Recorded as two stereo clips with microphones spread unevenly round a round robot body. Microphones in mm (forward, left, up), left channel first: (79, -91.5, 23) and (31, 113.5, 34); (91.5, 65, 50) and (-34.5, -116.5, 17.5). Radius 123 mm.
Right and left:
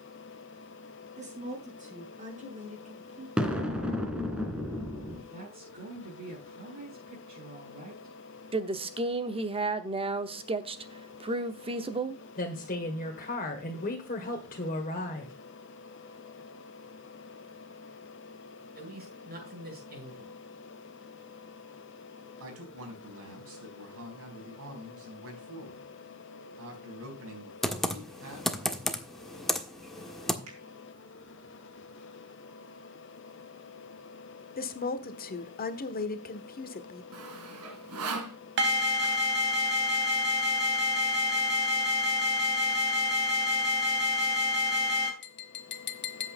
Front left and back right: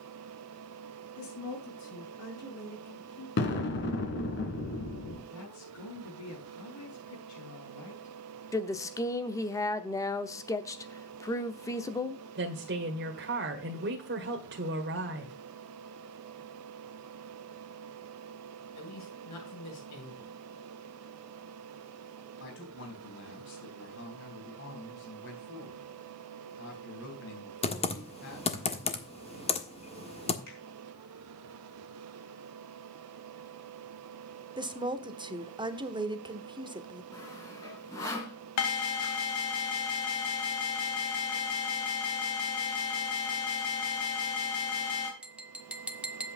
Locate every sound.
1.2 s a woman speaking: 45° left, 5.5 m; by 3.3 s 50° left, 6.5 m
3.4 s an explosion: 20° left, 2.5 m
5.3 s a woman speaking: 60° left, 6 m
8.5 s a woman speaking: 130° left, 0.9 m
12.4 s a woman speaking: 120° right, 1.7 m
18.8 s a man speaking: 60° left, 7.5 m
22.4 s a man speaking: 100° left, 4.5 m
27.6 s typing on a keyboard: 5° left, 1.5 m
30.5 s a finger snap: 110° left, 5 m
34.6 s a woman speaking: 75° right, 1.2 m
37.1 s sawing: 135° left, 1.8 m
38.6 s an alarm: 75° left, 3 m
45.2 s tapping: 40° right, 1.4 m